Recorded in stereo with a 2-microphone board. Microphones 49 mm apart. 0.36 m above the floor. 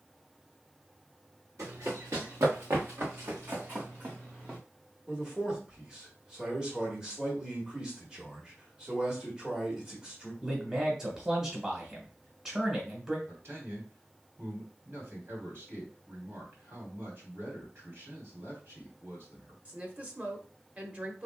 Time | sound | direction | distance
1.6 | running footsteps | 75° right (ahead or behind) | 2.5 m
5.1 | a man speaking | 15° right (ahead or behind) | 1.4 m
10.4 | a man speaking | 15° right (ahead or behind) | 1.3 m
13.3 | a man speaking | 50° right (ahead or behind) | 2.5 m
19.6 | a woman speaking | 30° right (ahead or behind) | 1.0 m